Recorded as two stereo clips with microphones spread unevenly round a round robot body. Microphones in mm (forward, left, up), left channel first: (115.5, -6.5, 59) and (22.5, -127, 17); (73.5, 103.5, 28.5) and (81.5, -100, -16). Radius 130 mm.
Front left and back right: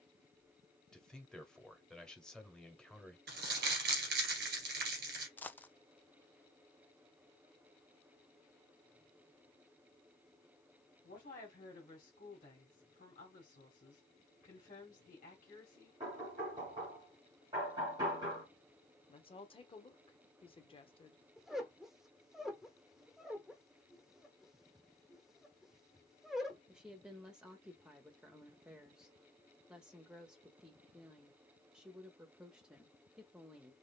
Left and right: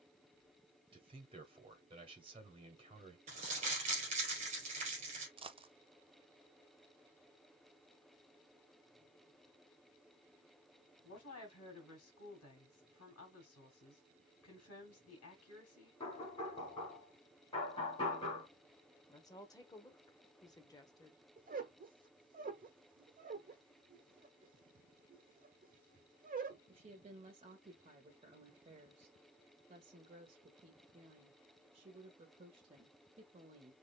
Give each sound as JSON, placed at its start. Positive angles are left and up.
{"t": 0.9, "sound": "a man speaking", "azimuth_deg": -45, "distance_m": 1.7}
{"t": 3.3, "sound": "crumpling", "azimuth_deg": -155, "distance_m": 1.9}
{"t": 5.4, "sound": "a dropped coin", "azimuth_deg": -35, "distance_m": 0.6}
{"t": 11.0, "sound": "a woman speaking", "azimuth_deg": 100, "distance_m": 2.5}
{"t": 16.0, "sound": "knocking", "azimuth_deg": 165, "distance_m": 2.0}
{"t": 19.1, "sound": "a woman speaking", "azimuth_deg": 15, "distance_m": 1.2}
{"t": 21.4, "sound": "a squeak", "azimuth_deg": -35, "distance_m": 1.3}
{"t": 26.7, "sound": "a woman speaking", "azimuth_deg": -65, "distance_m": 1.1}